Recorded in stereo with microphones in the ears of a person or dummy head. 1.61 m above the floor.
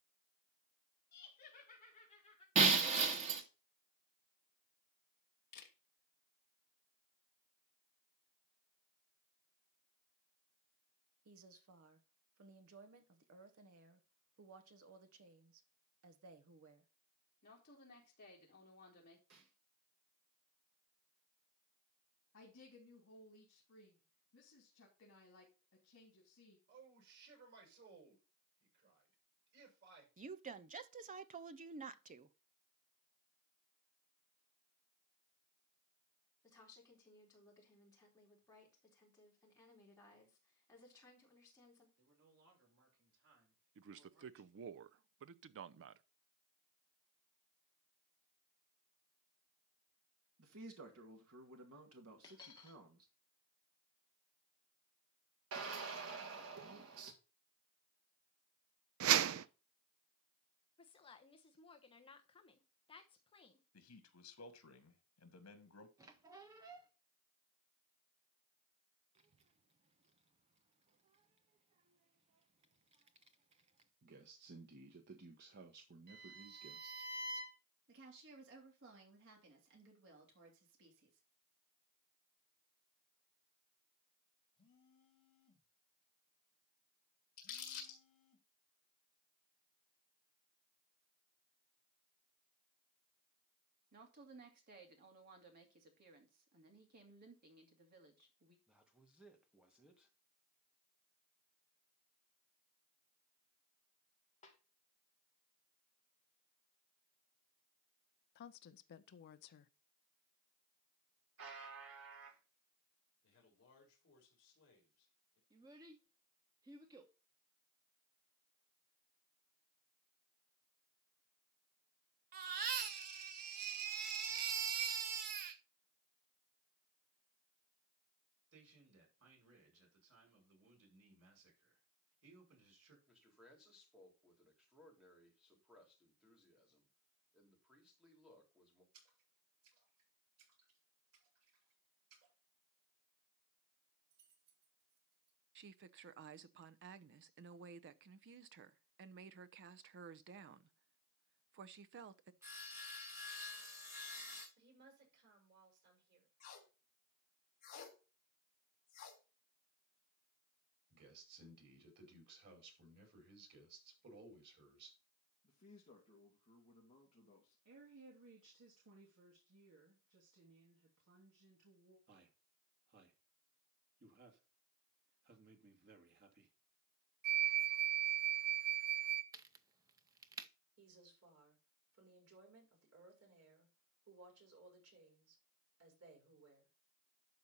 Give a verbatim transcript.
He's as far from the enjoyment of the earth and air who watches o'er the chains as they who wear. Not till the next day did Onawandah make. I dig a new hole each spring. Missus Chuck and I like a change of scene. Oh, shiver my soul, he cried. If I... You've done just as I told you not to. Natasha continued to look at him intently with bright, attentive, and animated eyes, as if trying to understand something. They were no longer marking time. It was the thick of war, but it did not matter. The fees, Doctor Oldker, would amount to about sixty pounds. Priscilla and Missus Morgan are not coming. That's plain. The heat was sweltering, and the men groped. Guests, indeed, at the Duke's house were never his guests. The cashier was overflowing with happiness and goodwill towards his species. Not till the next day did Onawandah make his appearance, and then he came limping into the village. We... That was it, was it? Constance bent towards her. They had a large force of slaves. You ready? Here we go. Stationed at Pine Ridge at the time of the Wounded Knee Massacre. He opened his church. Mister Francis spoke with an extraordinary, suppressed enthusiasm, and the priestly look was more... She fixed her eyes upon Agnes in a way that confused her and made her cast hers down, for she felt it. But he mustn't come whilst I'm here. Guests, indeed, at the Duke's house were never his guests, but always hers. The fees, Doctor Oldker, would amount to about... Ere he had reached his twenty-first year, Justinian had plunged into war. Aye, aye. You have, have made me very happy. He's as far from the enjoyment of the earth and air who watches o'er the chains as they who wear.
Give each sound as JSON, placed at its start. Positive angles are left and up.
{"t": 1.1, "sound": "laughter", "side_deg": 60, "distance_m": 2.5}
{"t": 2.5, "sound": "breaking glass", "side_deg": -40, "distance_m": 1.5}
{"t": 5.5, "sound": "a camera shutter", "side_deg": 60, "distance_m": 1.3}
{"t": 11.2, "sound": "a woman speaking", "side_deg": -70, "distance_m": 1.5}
{"t": 17.4, "sound": "a woman speaking", "side_deg": 55, "distance_m": 3.0}
{"t": 19.3, "sound": "a snare drum", "side_deg": -80, "distance_m": 3.0}
{"t": 22.3, "sound": "a woman speaking", "side_deg": 75, "distance_m": 3.0}
{"t": 26.7, "sound": "a man speaking", "side_deg": -65, "distance_m": 6.0}
{"t": 30.2, "sound": "a woman speaking", "side_deg": -35, "distance_m": 0.7}
{"t": 36.4, "sound": "a woman speaking", "side_deg": 25, "distance_m": 3.5}
{"t": 42.0, "sound": "a man speaking", "side_deg": -75, "distance_m": 5.5}
{"t": 43.8, "sound": "a man speaking", "side_deg": -70, "distance_m": 0.6}
{"t": 50.4, "sound": "a man speaking", "side_deg": -80, "distance_m": 1.9}
{"t": 52.2, "sound": "a dropped coin", "side_deg": 25, "distance_m": 1.9}
{"t": 55.5, "sound": "a drill", "side_deg": -80, "distance_m": 2.5}
{"t": 59.0, "sound": "a whoosh", "side_deg": -75, "distance_m": 0.6}
{"t": 60.8, "sound": "a woman speaking", "side_deg": 35, "distance_m": 1.0}
{"t": 63.7, "sound": "a man speaking", "side_deg": 85, "distance_m": 1.9}
{"t": 66.0, "sound": "a squeak", "side_deg": -15, "distance_m": 1.3}
{"t": 69.2, "sound": "a child speaking", "side_deg": -30, "distance_m": 1.0}
{"t": 74.0, "sound": "a man speaking", "side_deg": -60, "distance_m": 1.1}
{"t": 76.1, "sound": "a violin", "side_deg": -50, "distance_m": 4.0}
{"t": 77.9, "sound": "a woman speaking", "side_deg": -75, "distance_m": 3.0}
{"t": 84.5, "sound": "a phone buzzing", "side_deg": 35, "distance_m": 4.5}
{"t": 87.4, "sound": "crumpling", "side_deg": 55, "distance_m": 4.0}
{"t": 93.9, "sound": "a woman speaking", "side_deg": -50, "distance_m": 2.5}
{"t": 98.7, "sound": "a man speaking", "side_deg": 0, "distance_m": 1.9}
{"t": 104.4, "sound": "a snare drum", "side_deg": 45, "distance_m": 1.9}
{"t": 108.3, "sound": "a woman speaking", "side_deg": 60, "distance_m": 0.6}
{"t": 111.4, "sound": "a buzzer", "side_deg": -85, "distance_m": 4.5}
{"t": 113.2, "sound": "a man speaking", "side_deg": 65, "distance_m": 3.0}
{"t": 115.5, "sound": "a child speaking", "side_deg": -25, "distance_m": 1.0}
{"t": 122.3, "sound": "a baby crying", "side_deg": -55, "distance_m": 1.3}
{"t": 128.5, "sound": "a man speaking", "side_deg": -85, "distance_m": 5.5}
{"t": 133.1, "sound": "a man speaking", "side_deg": 5, "distance_m": 3.0}
{"t": 138.9, "sound": "a splash", "side_deg": -80, "distance_m": 6.0}
{"t": 144.1, "sound": "keys jangling", "side_deg": -70, "distance_m": 7.0}
{"t": 145.6, "sound": "a woman speaking", "side_deg": -60, "distance_m": 0.7}
{"t": 152.4, "sound": "sawing", "side_deg": -5, "distance_m": 1.6}
{"t": 154.6, "sound": "a woman speaking", "side_deg": -60, "distance_m": 5.0}
{"t": 156.4, "sound": "tape being pulled", "side_deg": 55, "distance_m": 2.0}
{"t": 160.9, "sound": "a man speaking", "side_deg": -55, "distance_m": 5.0}
{"t": 165.4, "sound": "a man speaking", "side_deg": 40, "distance_m": 2.5}
{"t": 167.7, "sound": "a woman speaking", "side_deg": -75, "distance_m": 3.0}
{"t": 172.1, "sound": "a man speaking", "side_deg": -60, "distance_m": 2.0}
{"t": 177.2, "sound": "a flute", "side_deg": -45, "distance_m": 0.6}
{"t": 179.3, "sound": "a crack", "side_deg": -25, "distance_m": 0.6}
{"t": 180.8, "sound": "a woman speaking", "side_deg": -85, "distance_m": 5.0}